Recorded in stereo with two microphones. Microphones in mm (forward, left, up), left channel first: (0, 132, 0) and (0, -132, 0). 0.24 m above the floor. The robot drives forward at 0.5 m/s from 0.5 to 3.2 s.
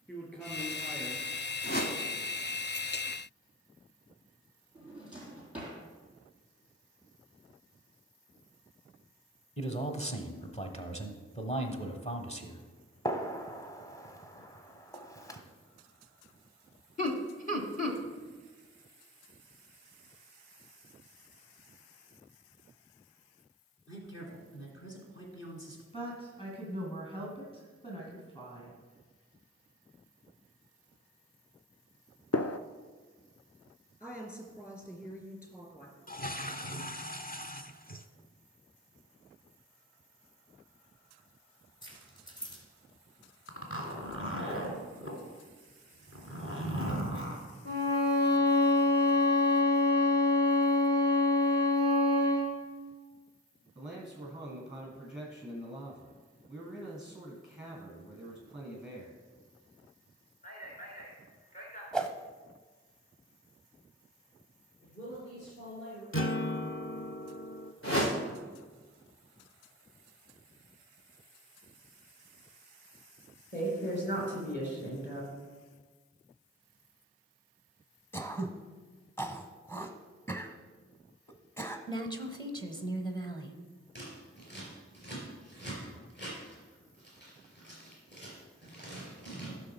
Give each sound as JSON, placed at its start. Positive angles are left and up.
{"t": 0.1, "sound": "a man speaking", "side_deg": 10, "distance_m": 4.5}
{"t": 1.6, "sound": "a whoosh", "side_deg": 35, "distance_m": 0.9}
{"t": 4.8, "sound": "a drawer", "side_deg": -5, "distance_m": 3.5}
{"t": 9.6, "sound": "a man speaking", "side_deg": 25, "distance_m": 1.0}
{"t": 13.1, "sound": "a gunshot", "side_deg": 15, "distance_m": 0.9}
{"t": 17.0, "sound": "laughter", "side_deg": 30, "distance_m": 1.2}
{"t": 23.9, "sound": "a woman speaking", "side_deg": 50, "distance_m": 2.5}
{"t": 25.9, "sound": "a woman speaking", "side_deg": 20, "distance_m": 2.5}
{"t": 32.3, "sound": "a gunshot", "side_deg": 70, "distance_m": 0.5}
{"t": 34.0, "sound": "a woman speaking", "side_deg": 10, "distance_m": 3.0}
{"t": 36.1, "sound": "a toilet flushing", "side_deg": 35, "distance_m": 0.5}
{"t": 41.8, "sound": "keys jangling", "side_deg": 15, "distance_m": 2.5}
{"t": 43.5, "sound": "a zipper", "side_deg": 55, "distance_m": 1.8}
{"t": 47.6, "sound": "a violin", "side_deg": 60, "distance_m": 5.0}
{"t": 53.8, "sound": "a man speaking", "side_deg": 0, "distance_m": 1.8}
{"t": 60.4, "sound": "a man speaking", "side_deg": 30, "distance_m": 2.5}
{"t": 61.9, "sound": "a whoosh", "side_deg": 0, "distance_m": 0.9}
{"t": 64.8, "sound": "a woman speaking", "side_deg": 55, "distance_m": 4.0}
{"t": 66.1, "sound": "a guitar", "side_deg": 50, "distance_m": 0.5}
{"t": 67.8, "sound": "a whoosh", "side_deg": 50, "distance_m": 5.0}
{"t": 73.5, "sound": "a woman speaking", "side_deg": 40, "distance_m": 3.5}
{"t": 78.1, "sound": "throat clearing", "side_deg": 10, "distance_m": 0.8}
{"t": 81.9, "sound": "a woman speaking", "side_deg": 15, "distance_m": 1.1}
{"t": 84.0, "sound": "scissors", "side_deg": 40, "distance_m": 4.0}